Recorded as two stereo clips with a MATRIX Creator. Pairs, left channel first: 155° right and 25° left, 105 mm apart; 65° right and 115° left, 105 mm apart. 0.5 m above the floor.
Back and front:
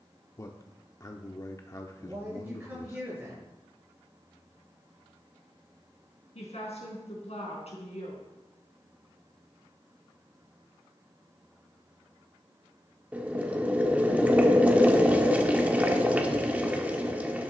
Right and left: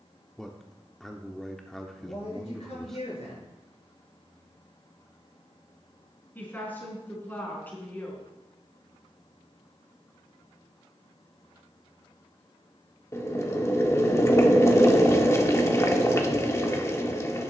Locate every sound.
0.4 s a man speaking: 150° right, 0.9 m
2.0 s a man speaking: 50° right, 6 m
6.3 s a woman speaking: 140° right, 4 m
13.1 s boiling: 40° right, 1.3 m